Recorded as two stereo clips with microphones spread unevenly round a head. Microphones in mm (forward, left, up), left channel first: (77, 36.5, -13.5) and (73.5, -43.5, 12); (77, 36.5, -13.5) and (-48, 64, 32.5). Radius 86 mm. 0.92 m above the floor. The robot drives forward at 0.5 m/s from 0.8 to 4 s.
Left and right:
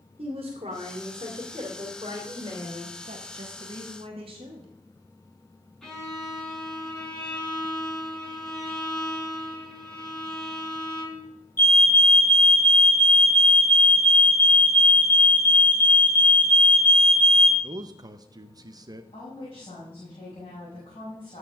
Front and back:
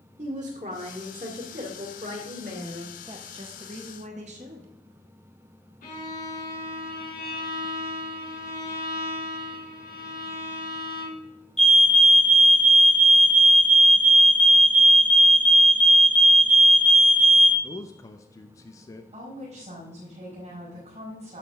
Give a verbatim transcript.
He was crying in such a pitiful, frightened manner. That's just the reason why they should. Those costumes, he said, all witch sons are taken out of the common stock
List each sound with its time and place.
0.2 s a woman speaking: 140° right, 2 m; by 2.9 s 155° right, 3 m
3.1 s a woman speaking: 120° right, 1.3 m; by 4.7 s 140° right, 1.6 m
5.8 s a violin: 5° left, 4.5 m
11.6 s a fire alarm: 55° left, 1.9 m
17.6 s a man speaking: 50° right, 0.6 m
19.1 s a woman speaking: 135° left, 5.5 m